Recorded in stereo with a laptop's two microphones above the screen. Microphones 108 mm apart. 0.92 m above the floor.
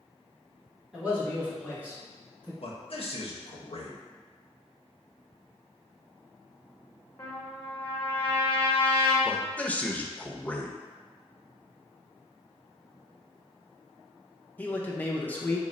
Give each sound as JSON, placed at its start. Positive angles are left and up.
{"t": 0.9, "sound": "a man speaking", "side_deg": -10, "distance_m": 1.3}
{"t": 2.6, "sound": "a man speaking", "side_deg": 55, "distance_m": 0.7}
{"t": 7.2, "sound": "a trumpet", "side_deg": 20, "distance_m": 0.7}
{"t": 9.2, "sound": "a man speaking", "side_deg": 15, "distance_m": 0.6}
{"t": 14.6, "sound": "a man speaking", "side_deg": 15, "distance_m": 0.6}